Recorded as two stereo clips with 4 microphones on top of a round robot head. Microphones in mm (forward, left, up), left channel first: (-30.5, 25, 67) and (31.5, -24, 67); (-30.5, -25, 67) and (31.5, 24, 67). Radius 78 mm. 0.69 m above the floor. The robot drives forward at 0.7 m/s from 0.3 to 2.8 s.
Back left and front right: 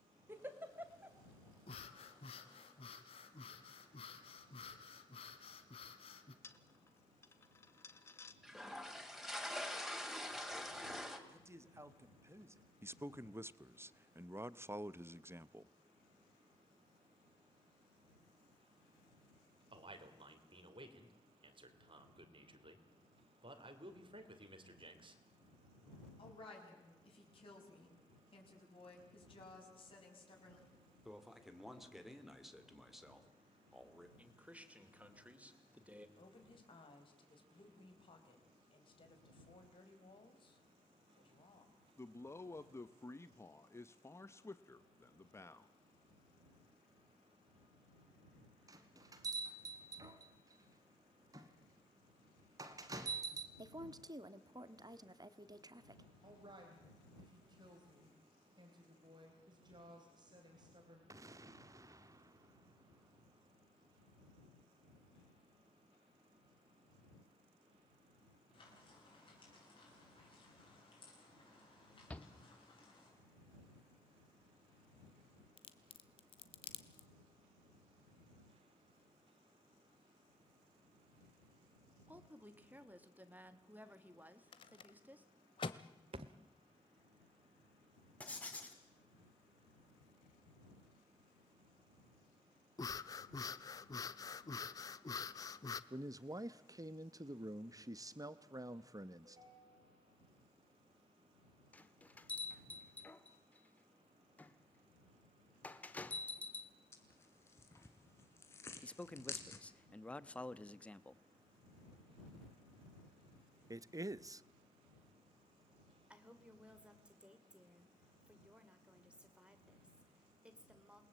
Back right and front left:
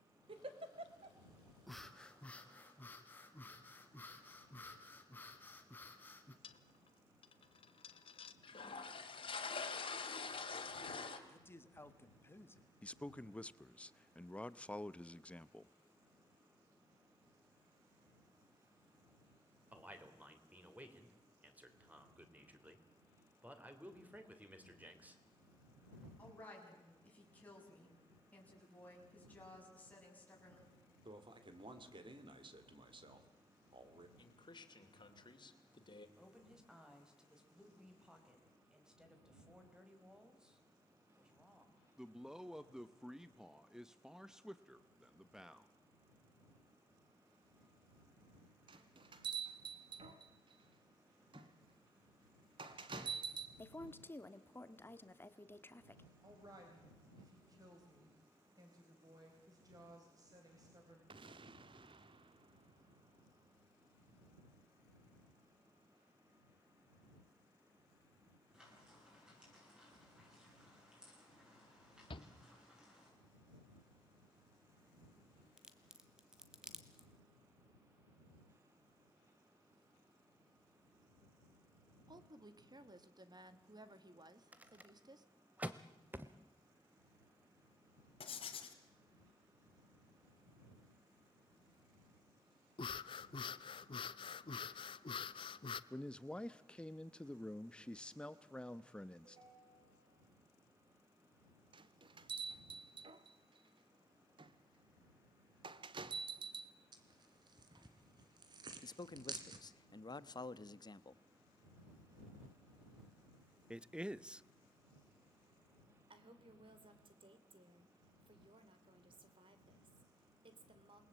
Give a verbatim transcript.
What is Al composing? He spoke in whispers, and Rod followed his example. Oh, I don't mind being awakened, answered Tom good-naturedly. But I will be frank with you, Mister Jenks. I'll ride him if he kills me, answered the boy, his jaws setting stubbornly. So if I can once get in, I said to myself, all written in Christian countries, the day opened his eyes to his would-be pocket instead of the four dirty walls was wrong. The blow of the free paw is far swifter than the bound. They formed, too, an important item of everyday traffic. I'll ride him if he kills me, answered the boy, his jaws setting stubbornly. Probably careless of the man, whoever he was, said Eustace. When his wife came into the room, she smelt round for an instant. He spoke in whispers, and Rod followed his example. It is. I hope your will's up to date, Dean, for you're not going to survive this. It's the Malk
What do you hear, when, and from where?
0.3 s a giggle: 25° left, 2 m; by 1.2 s 35° left, 1.5 m
1.7 s breathing: 130° left, 1.1 m; by 6.3 s 150° left, 1.7 m
6.4 s a dropped coin: 160° right, 1.1 m
8.4 s a toilet flushing: 130° right, 2.5 m
11.3 s a man speaking: 85° right, 1.5 m
12.8 s a man speaking: 75° right, 0.8 m
19.7 s a man speaking: 30° right, 3 m
26.2 s a woman speaking: 145° left, 7.5 m
31.1 s a man speaking: 45° left, 2.5 m
34.2 s a man speaking: 115° right, 2.5 m
36.2 s a woman speaking: 120° left, 3.5 m
42.0 s a man speaking: 120° left, 1.0 m
48.7 s a bell: 10° left, 1.5 m
53.6 s a woman speaking: 80° right, 1.4 m
56.2 s a woman speaking: 5° right, 3.5 m
61.1 s an explosion: 15° left, 0.7 m
68.5 s frying: 120° left, 9.5 m
72.1 s a shout: 145° right, 1.4 m
75.6 s a crack: 120° left, 1.3 m
82.1 s a woman speaking: 25° left, 1.8 m
84.5 s a rattle: 115° left, 0.7 m
86.1 s a thud: 30° right, 1.0 m
88.2 s writing: 145° right, 2.5 m
92.8 s breathing: 170° right, 0.5 m
95.9 s a man speaking: 65° right, 0.8 m
99.2 s a ringtone: 5° left, 5.5 m
101.7 s a bell: 65° left, 1.0 m
106.9 s tearing paper: 80° left, 2 m
108.8 s a man speaking: 145° right, 1.0 m
113.7 s a man speaking: 35° right, 0.6 m
116.1 s a woman speaking: 35° left, 2.5 m